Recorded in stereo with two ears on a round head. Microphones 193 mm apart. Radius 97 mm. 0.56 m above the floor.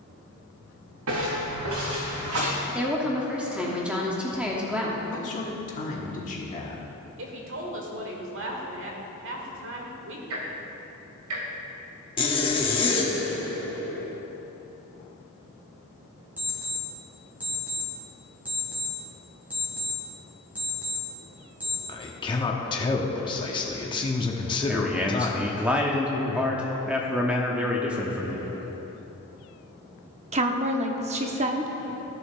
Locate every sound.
1.1 s footsteps: 75° right (ahead or behind), 2.5 m; by 2.5 s 80° right, 3.5 m
2.7 s a woman speaking: 5° right (ahead or behind), 1.1 m
5.0 s a man speaking: 35° left (ahead or behind), 1.7 m
7.2 s a woman speaking: 60° right (ahead or behind), 1.5 m
10.3 s ticking: 70° right (ahead or behind), 1.8 m
12.2 s a zipper: 25° left (ahead or behind), 1.1 m
16.4 s an alarm clock: 10° right (ahead or behind), 2.5 m
21.9 s a man speaking: 20° left (ahead or behind), 0.7 m
24.7 s a man speaking: 5° right (ahead or behind), 0.8 m
30.3 s a woman speaking: 30° right (ahead or behind), 0.7 m